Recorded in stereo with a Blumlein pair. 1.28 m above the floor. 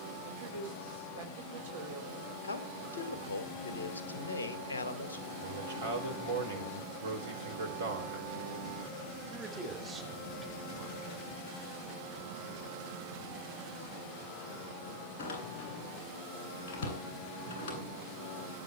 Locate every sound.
0.2 s a woman speaking: 65° right, 5.5 m
2.4 s a man speaking: 70° left, 3.5 m
5.4 s a man speaking: 70° right, 4.5 m
9.3 s a man speaking: 10° right, 7 m
15.2 s a door slam: 55° left, 9.5 m